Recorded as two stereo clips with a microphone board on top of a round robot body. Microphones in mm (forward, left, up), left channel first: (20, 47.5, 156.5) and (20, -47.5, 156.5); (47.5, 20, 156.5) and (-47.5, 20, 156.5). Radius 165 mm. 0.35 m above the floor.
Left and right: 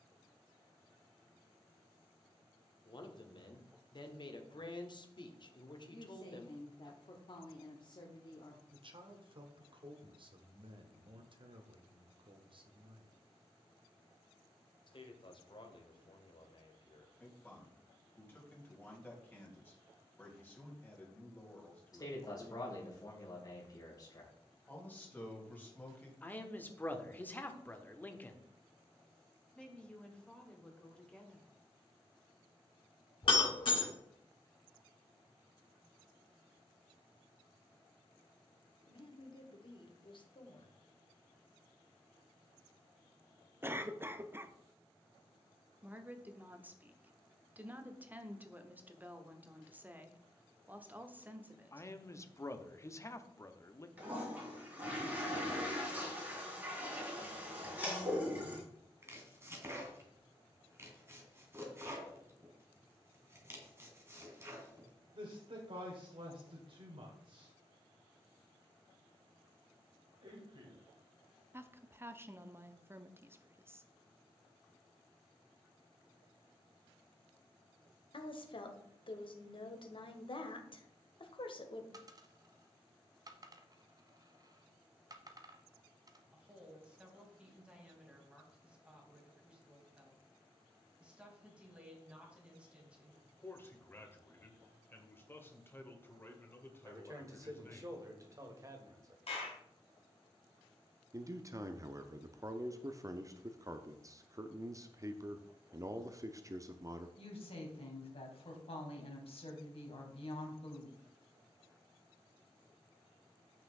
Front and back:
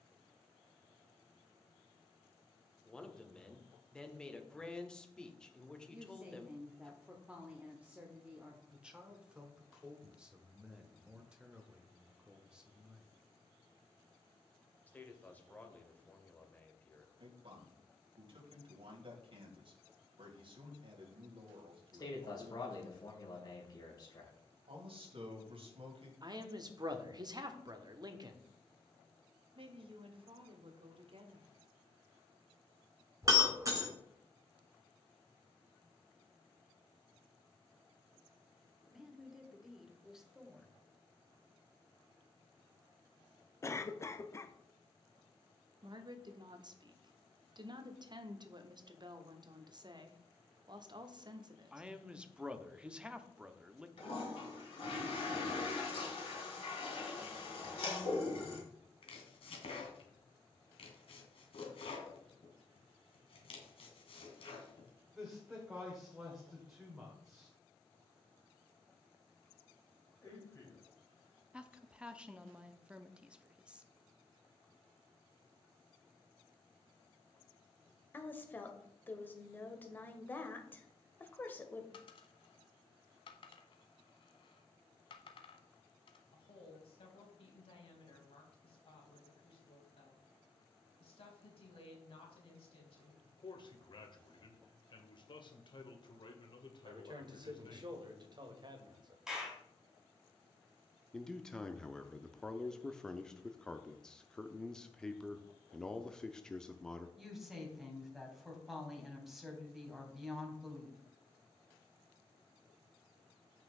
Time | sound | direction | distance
2.9 | a man speaking | 80° left | 1.7 m
5.9 | a woman speaking | 105° left | 1.4 m
8.7 | a man speaking | 100° right | 1.5 m
14.9 | a man speaking | 70° left | 2 m
17.2 | a man speaking | 160° left | 3 m
21.9 | a man speaking | 45° left | 3 m
24.7 | a man speaking | 160° left | 3 m
26.2 | a man speaking | 155° left | 1.5 m
29.6 | a woman speaking | 170° left | 1.8 m
33.2 | breaking glass | 125° left | 3 m
38.9 | a woman speaking | 95° left | 2 m
43.6 | a cough | 40° right | 1.0 m
45.8 | a woman speaking | 160° right | 1.3 m
51.7 | a man speaking | 110° left | 1.1 m
54.0 | a toilet flushing | 20° right | 6.5 m
59.0 | chopping | 25° right | 2 m
65.2 | a man speaking | 95° right | 1.9 m
70.2 | a man speaking | 55° right | 3.5 m
71.5 | a woman speaking | 115° right | 0.9 m
78.1 | a woman speaking | 70° left | 1.8 m
81.9 | a dropped coin | 40° right | 0.9 m
86.3 | a woman speaking | 15° right | 4 m
93.2 | a man speaking | 25° left | 2 m
96.8 | a man speaking | 145° right | 2.0 m
99.3 | a clap | 95° left | 3 m
101.1 | a man speaking | 80° right | 0.9 m
107.2 | a woman speaking | 90° left | 3 m